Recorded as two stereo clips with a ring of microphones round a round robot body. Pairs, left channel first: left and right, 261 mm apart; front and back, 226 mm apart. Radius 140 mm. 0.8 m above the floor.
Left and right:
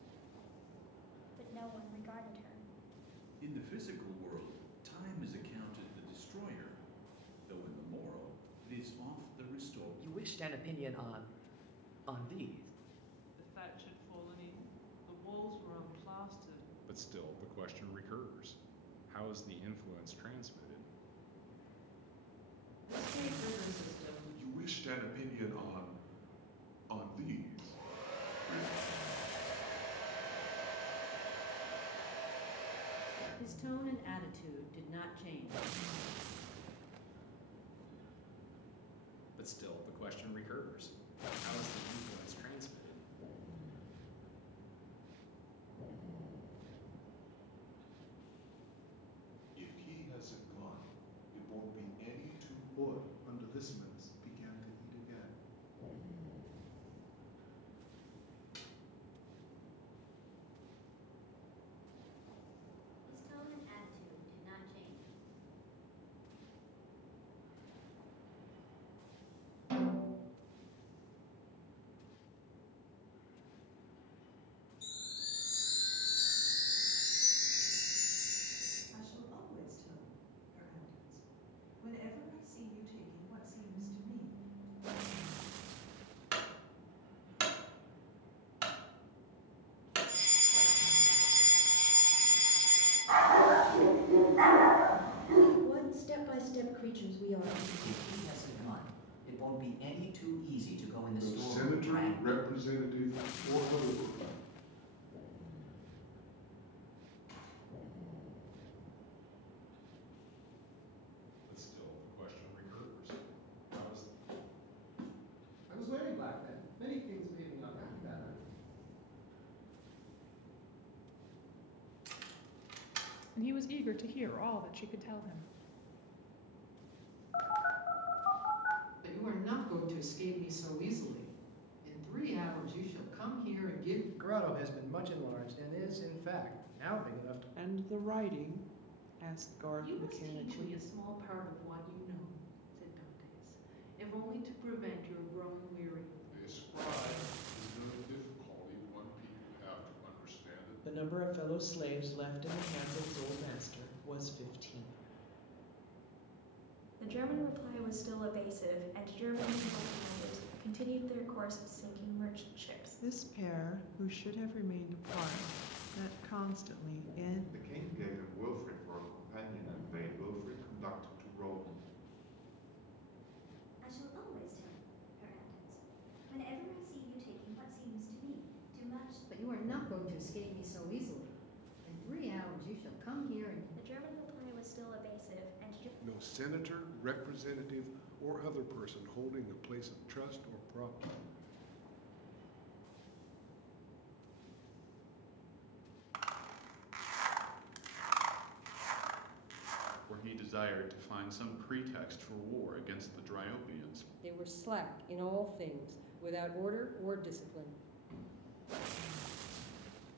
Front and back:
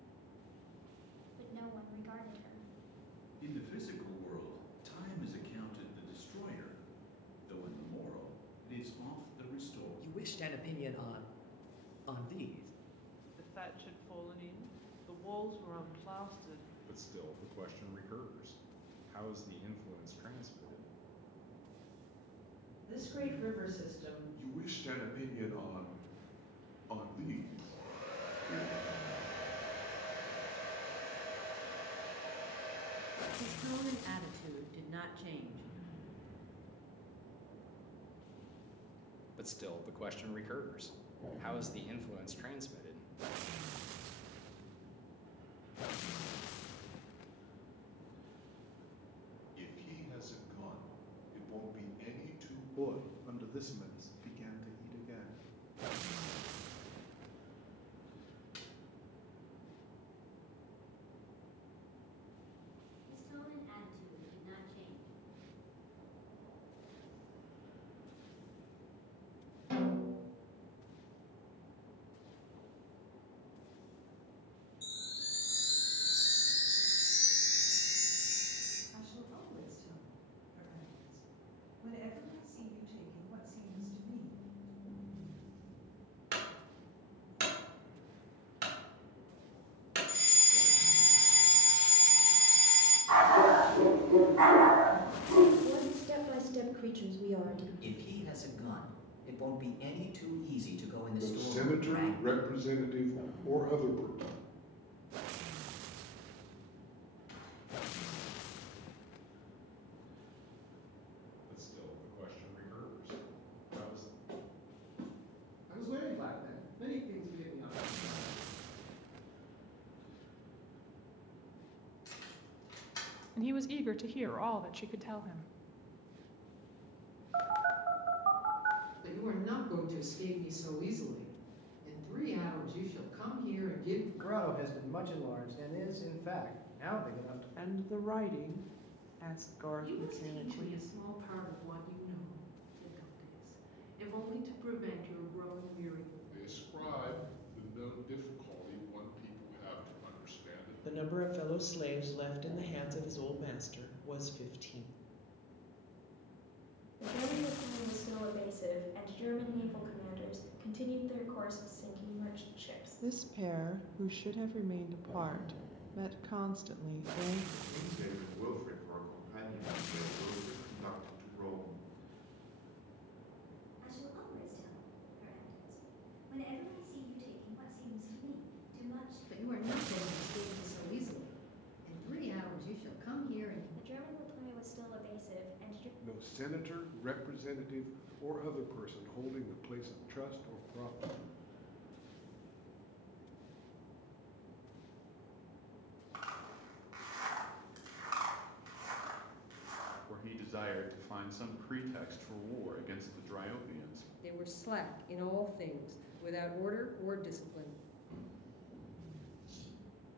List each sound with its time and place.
1.4 s a woman speaking: 175° left, 1.5 m
3.4 s a man speaking: 35° right, 1.0 m
10.0 s a man speaking: 10° right, 0.8 m
13.4 s a woman speaking: 85° left, 1.1 m
16.9 s a man speaking: 105° right, 0.5 m
22.9 s a woman speaking: 115° right, 3 m
24.4 s a man speaking: 80° right, 1.4 m
27.6 s a hair dryer: 120° right, 3 m
33.4 s a woman speaking: 150° left, 0.8 m
39.4 s a man speaking: 90° left, 1.1 m
49.6 s a man speaking: 25° left, 2 m
52.8 s a man speaking: 80° left, 1.0 m
58.5 s a snare drum: 15° left, 2.5 m
63.1 s a woman speaking: 140° right, 3.5 m
69.7 s a snare drum: 125° right, 4 m
74.8 s a chime: 35° left, 3 m
78.9 s a woman speaking: 110° right, 3 m
83.7 s a pop: 65° right, 1.2 m
86.3 s a clunk: 125° right, 1.7 m
90.1 s a fire alarm: 10° left, 2.5 m
93.1 s a dog barking: 140° right, 3 m
95.6 s a woman speaking: 130° left, 1.4 m
97.8 s a man speaking: 45° left, 2.5 m
101.1 s a man speaking: 65° left, 2.5 m
104.2 s a thud: 160° left, 0.9 m
107.3 s a gunshot: 35° left, 2.5 m
111.5 s a man speaking: 100° right, 3 m
113.1 s footsteps: 140° right, 3.5 m; by 115.1 s 120° right, 3 m
115.7 s a man speaking: 125° right, 1.7 m
122.0 s keys jangling: 75° right, 1.1 m
123.4 s a woman speaking: 90° left, 0.6 m
127.3 s a phone buzzing: 140° left, 1.0 m
129.0 s a woman speaking: 105° right, 3 m
134.2 s a man speaking: 80° right, 1.2 m
137.6 s a woman speaking: 70° right, 0.7 m
139.8 s a woman speaking: 140° right, 2 m
146.3 s a man speaking: 40° left, 1.4 m
150.8 s a woman speaking: 35° left, 1.0 m
157.0 s a woman speaking: 65° right, 1.5 m
163.0 s a woman speaking: 110° left, 0.6 m
167.5 s a man speaking: 140° right, 2 m
173.8 s a woman speaking: 150° right, 2 m
179.3 s a woman speaking: 10° left, 1.0 m
183.8 s a woman speaking: 125° right, 1.2 m
186.0 s a man speaking: 80° right, 0.7 m
191.0 s a thud: 105° left, 1.3 m
196.1 s a zipper: 105° right, 0.6 m
200.1 s a man speaking: 105° right, 0.9 m
204.2 s a woman speaking: 30° right, 0.7 m
208.1 s a drawer: 105° right, 3.5 m